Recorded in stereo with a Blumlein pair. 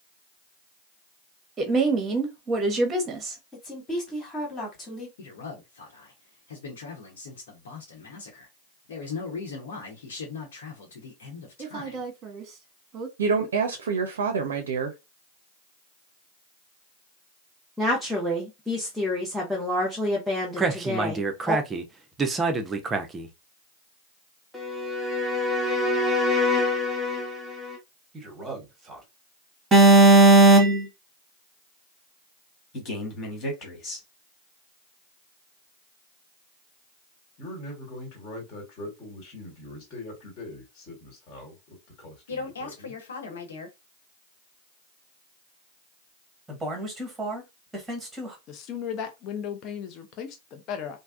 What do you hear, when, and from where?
1.6 s a woman speaking: 20° right, 1.0 m
3.5 s a woman speaking: 20° left, 1.6 m
5.2 s a man speaking: 60° left, 0.9 m
11.6 s a woman speaking: 30° right, 1.1 m
13.2 s a woman speaking: 60° right, 0.6 m
17.8 s a woman speaking: straight ahead, 0.9 m
20.6 s a man speaking: 15° right, 0.7 m
24.5 s a violin: 5° left, 1.0 m
28.1 s a man speaking: 15° right, 1.3 m
29.7 s an alarm: 15° right, 1.5 m
32.7 s a man speaking: 35° left, 1.8 m
37.4 s a man speaking: 35° left, 1.5 m
42.3 s a woman speaking: 65° left, 1.0 m
46.5 s a man speaking: 10° right, 1.5 m
48.5 s a woman speaking: 35° left, 0.5 m